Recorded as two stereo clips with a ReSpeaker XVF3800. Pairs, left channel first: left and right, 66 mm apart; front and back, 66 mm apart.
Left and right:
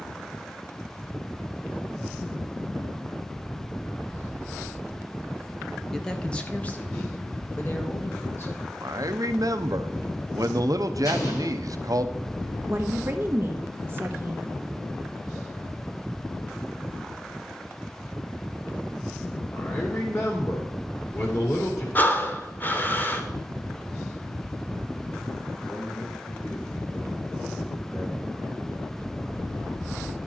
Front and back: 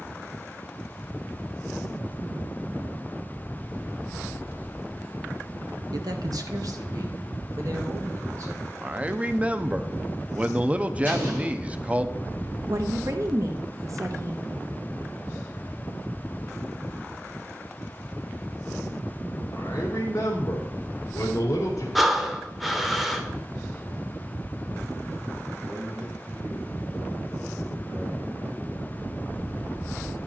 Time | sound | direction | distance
5.9 | a man speaking | 175° left | 1.0 m
8.8 | a man speaking | 110° right | 0.7 m
11.1 | an explosion | 120° left | 6 m
12.7 | a woman speaking | 145° right | 1.3 m
19.5 | a man speaking | 40° left | 3 m
21.9 | breathing | 95° left | 1.1 m
25.6 | a man speaking | 130° left | 3.5 m